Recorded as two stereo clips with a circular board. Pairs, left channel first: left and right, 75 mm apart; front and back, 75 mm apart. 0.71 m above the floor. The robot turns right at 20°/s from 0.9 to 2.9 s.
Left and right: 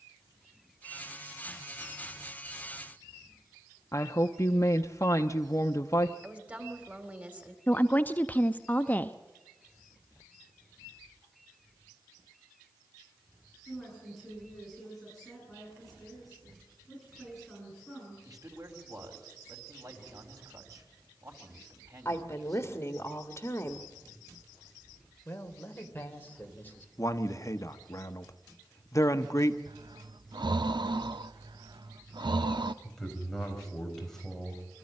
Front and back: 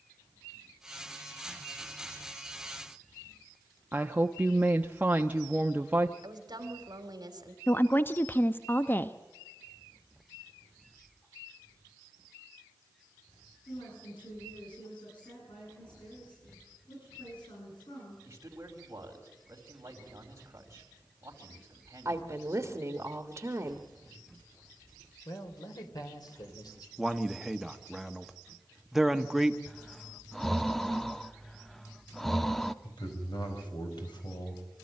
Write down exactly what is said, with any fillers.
I hope you mayn't find you warm the vibe. I was done with loneliness and No, I'm going to do penance all day. In less than two years, he was upset by a conspiracy, which placed on the throne. He stood where he was, resting lightly on his crutch, watching his companion. I've been listening all the time. Well, let it pass, Missus Juanita Haydock, Ranald. They're ungrateful. Does not afford to fall.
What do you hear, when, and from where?
3.9 s a woman speaking: 120° left, 0.6 m
6.2 s a woman speaking: 160° right, 2.5 m
7.7 s a woman speaking: 40° left, 0.5 m
13.7 s a woman speaking: straight ahead, 9 m
18.2 s a man speaking: 130° right, 3.5 m
22.1 s a woman speaking: 135° left, 1.4 m
25.2 s a man speaking: 30° left, 2.5 m
27.0 s a man speaking: 95° left, 1.1 m
29.7 s breathing: 85° right, 0.6 m
32.8 s a man speaking: 5° left, 4.5 m